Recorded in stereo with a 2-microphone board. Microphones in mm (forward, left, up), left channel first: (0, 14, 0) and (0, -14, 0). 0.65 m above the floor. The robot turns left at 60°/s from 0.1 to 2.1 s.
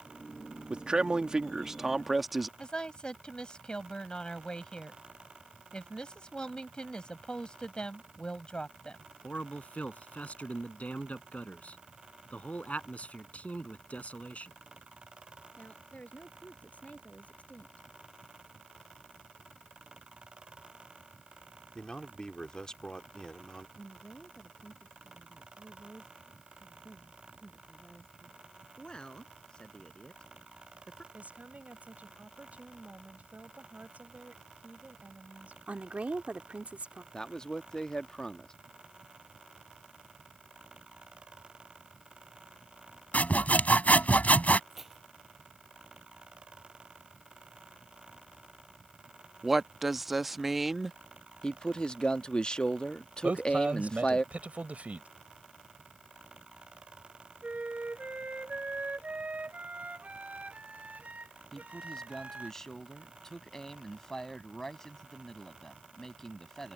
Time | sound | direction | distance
0.7 | a man speaking | 90° right | ?
2.6 | a woman speaking | 30° left (ahead or behind) | ?
9.2 | a man speaking | 50° left (ahead or behind) | ?
15.6 | a woman speaking | 55° left (ahead or behind) | ?
21.8 | a man speaking | 30° left (ahead or behind) | ?
23.8 | a woman speaking | 25° left (ahead or behind) | ?
28.8 | a man speaking | 30° left (ahead or behind) | ?
31.1 | a woman speaking | 60° right (ahead or behind) | ?
35.7 | a woman speaking | 55° right (ahead or behind) | ?
37.1 | a man speaking | 25° left (ahead or behind) | ?
43.1 | sawing | 65° left (ahead or behind) | ?
44.7 | keys jangling | 10° right (ahead or behind) | ?
49.4 | a woman speaking | 5° right (ahead or behind) | ?
51.4 | a man speaking | 35° left (ahead or behind) | ?
53.2 | a man speaking | 60° right (ahead or behind) | ?
57.4 | a flute | 60° right (ahead or behind) | ?
61.5 | a man speaking | 15° left (ahead or behind) | ?